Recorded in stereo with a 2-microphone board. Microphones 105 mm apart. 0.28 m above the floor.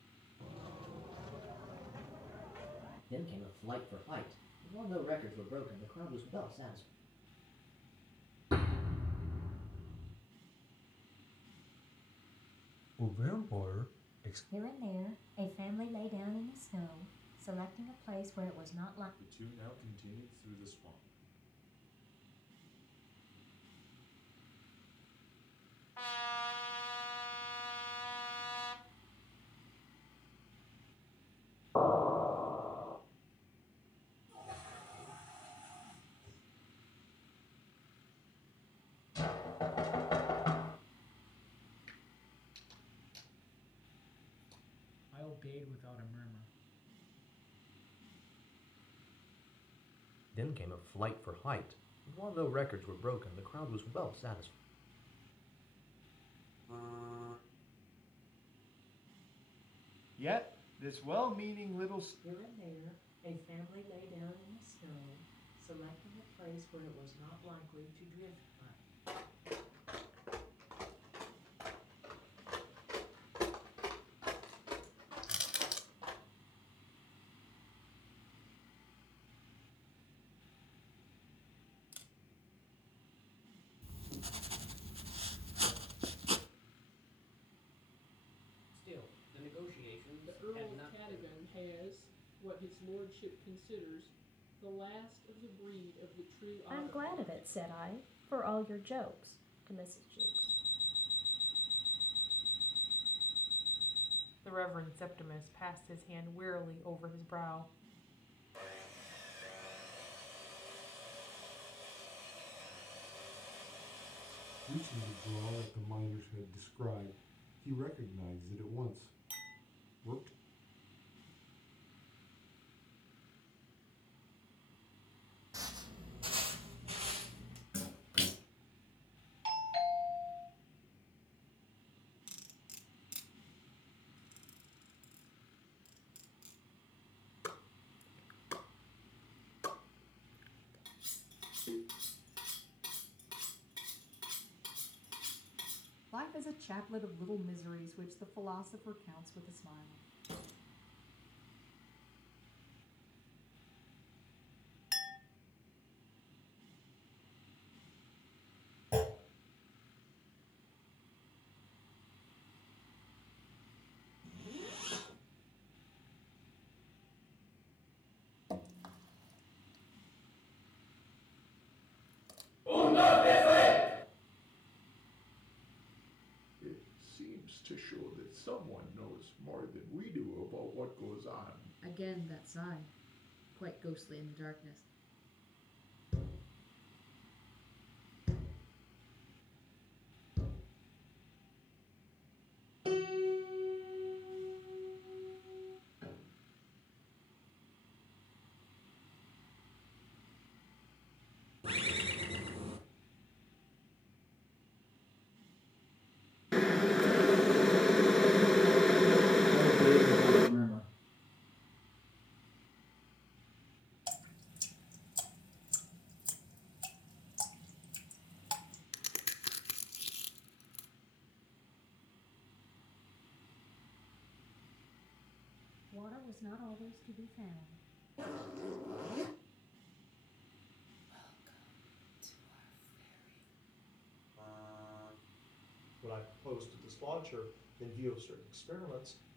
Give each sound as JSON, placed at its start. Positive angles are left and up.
{"t": 0.4, "sound": "footsteps", "side_deg": -65, "distance_m": 2.0}
{"t": 3.1, "sound": "a man speaking", "side_deg": -60, "distance_m": 4.5}
{"t": 8.5, "sound": "an explosion", "side_deg": -40, "distance_m": 2.5}
{"t": 13.0, "sound": "a man speaking", "side_deg": 30, "distance_m": 1.0}
{"t": 14.5, "sound": "a woman speaking", "side_deg": -30, "distance_m": 1.7}
{"t": 19.2, "sound": "a man speaking", "side_deg": -50, "distance_m": 2.5}
{"t": 26.0, "sound": "a trumpet", "side_deg": 20, "distance_m": 2.0}
{"t": 31.8, "sound": "an explosion", "side_deg": 15, "distance_m": 1.3}
{"t": 34.3, "sound": "a toilet flushing", "side_deg": -45, "distance_m": 6.0}
{"t": 39.1, "sound": "knocking", "side_deg": 40, "distance_m": 1.0}
{"t": 41.9, "sound": "a crack", "side_deg": -45, "distance_m": 6.0}
{"t": 45.1, "sound": "a man speaking", "side_deg": 5, "distance_m": 1.9}
{"t": 50.3, "sound": "a man speaking", "side_deg": 15, "distance_m": 0.9}
{"t": 56.7, "sound": "typing on a keyboard", "side_deg": -20, "distance_m": 3.0}
{"t": 60.2, "sound": "a man speaking", "side_deg": -15, "distance_m": 1.5}
{"t": 62.2, "sound": "a woman speaking", "side_deg": -55, "distance_m": 4.0}
{"t": 69.1, "sound": "running footsteps", "side_deg": -20, "distance_m": 5.5}
{"t": 75.2, "sound": "crushing", "side_deg": -10, "distance_m": 1.2}
{"t": 81.9, "sound": "a camera shutter", "side_deg": -20, "distance_m": 1.0}
{"t": 83.8, "sound": "writing", "side_deg": -75, "distance_m": 0.5}
{"t": 88.7, "sound": "a man speaking", "side_deg": -50, "distance_m": 5.5}
{"t": 90.3, "sound": "a woman speaking", "side_deg": -60, "distance_m": 3.5}
{"t": 96.7, "sound": "a woman speaking", "side_deg": -20, "distance_m": 0.9}
{"t": 100.2, "sound": "an alarm clock", "side_deg": 45, "distance_m": 1.2}
{"t": 104.5, "sound": "a woman speaking", "side_deg": 15, "distance_m": 1.2}
{"t": 108.5, "sound": "sawing", "side_deg": -30, "distance_m": 3.5}
{"t": 114.7, "sound": "a man speaking", "side_deg": -25, "distance_m": 2.0}
{"t": 119.3, "sound": "a clink", "side_deg": -15, "distance_m": 4.0}
{"t": 125.5, "sound": "footsteps", "side_deg": -35, "distance_m": 0.8}
{"t": 127.7, "sound": "a splash", "side_deg": -25, "distance_m": 3.0}
{"t": 129.4, "sound": "a doorbell", "side_deg": -55, "distance_m": 3.5}
{"t": 132.3, "sound": "cutlery clinking", "side_deg": -10, "distance_m": 1.3}
{"t": 137.4, "sound": "a pop", "side_deg": 25, "distance_m": 1.6}
{"t": 140.8, "sound": "cutlery clinking", "side_deg": -45, "distance_m": 2.5}
{"t": 146.1, "sound": "a woman speaking", "side_deg": -25, "distance_m": 1.9}
{"t": 150.2, "sound": "a gunshot", "side_deg": -80, "distance_m": 1.1}
{"t": 154.9, "sound": "a clink", "side_deg": -5, "distance_m": 1.1}
{"t": 158.9, "sound": "a clunk", "side_deg": -20, "distance_m": 5.0}
{"t": 164.2, "sound": "a zipper", "side_deg": -70, "distance_m": 1.3}
{"t": 168.5, "sound": "dripping", "side_deg": -40, "distance_m": 0.8}
{"t": 172.7, "sound": "a shout", "side_deg": 20, "distance_m": 0.9}
{"t": 176.6, "sound": "a man speaking", "side_deg": -50, "distance_m": 3.5}
{"t": 181.8, "sound": "a woman speaking", "side_deg": -15, "distance_m": 3.0}
{"t": 186.1, "sound": "a thud", "side_deg": -15, "distance_m": 3.5}
{"t": 192.8, "sound": "a piano", "side_deg": -65, "distance_m": 0.9}
{"t": 196.0, "sound": "a piano", "side_deg": -25, "distance_m": 3.0}
{"t": 201.6, "sound": "a bird", "side_deg": -70, "distance_m": 1.5}
{"t": 206.5, "sound": "boiling", "side_deg": 5, "distance_m": 0.6}
{"t": 209.5, "sound": "a man speaking", "side_deg": -60, "distance_m": 3.5}
{"t": 214.1, "sound": "dripping", "side_deg": -50, "distance_m": 1.0}
{"t": 218.9, "sound": "a crack", "side_deg": 75, "distance_m": 0.6}
{"t": 225.9, "sound": "a woman speaking", "side_deg": -25, "distance_m": 1.4}
{"t": 228.2, "sound": "a zipper", "side_deg": -20, "distance_m": 5.0}
{"t": 231.1, "sound": "whispering", "side_deg": -50, "distance_m": 4.5}
{"t": 234.3, "sound": "typing on a keyboard", "side_deg": -35, "distance_m": 4.5}
{"t": 236.0, "sound": "a man speaking", "side_deg": -40, "distance_m": 5.5}